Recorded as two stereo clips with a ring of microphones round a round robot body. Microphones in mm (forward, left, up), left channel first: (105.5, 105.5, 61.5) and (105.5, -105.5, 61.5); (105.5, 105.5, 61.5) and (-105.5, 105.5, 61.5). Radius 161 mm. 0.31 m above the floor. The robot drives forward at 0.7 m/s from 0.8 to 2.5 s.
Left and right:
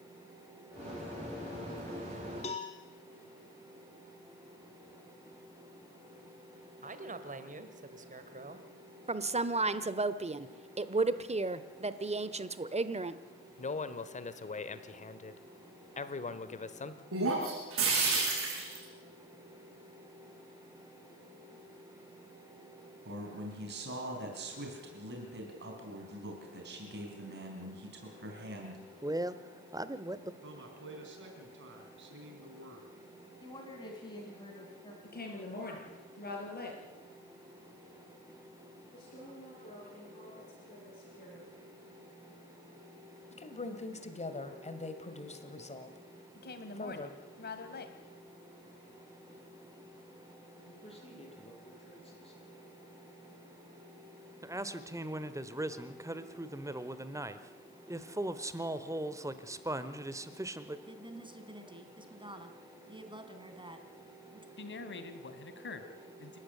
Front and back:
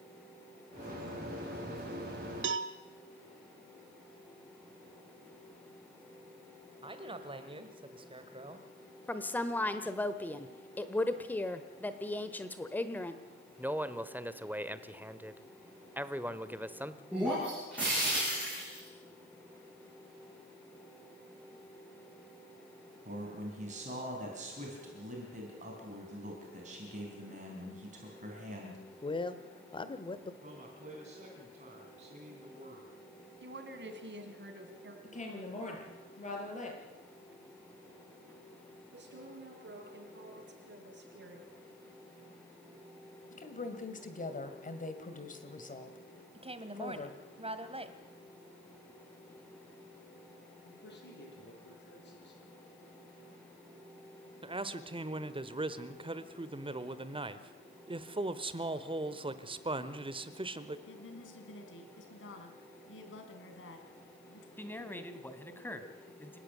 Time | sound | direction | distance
2.4 | a cowbell | 155° left | 1.1 m
6.8 | a man speaking | 125° right | 1.7 m
9.1 | a woman speaking | 75° right | 1.0 m
13.6 | a man speaking | 105° left | 1.2 m
17.1 | breaking glass | 95° right | 8.5 m
23.1 | a man speaking | 125° right | 4 m
29.0 | a man speaking | 35° right | 1.2 m
30.4 | a man speaking | 120° right | 4 m
33.4 | a woman speaking | 160° left | 3.5 m
35.0 | a woman speaking | 50° left | 7 m
38.9 | a woman speaking | 160° left | 5 m
43.3 | a woman speaking | 40° left | 2 m
46.4 | a woman speaking | 125° left | 2.5 m
50.6 | a man speaking | 30° left | 9 m
54.4 | a man speaking | 150° right | 1.0 m
60.9 | a woman speaking | 25° right | 3.5 m
64.6 | a man speaking | 80° left | 2.5 m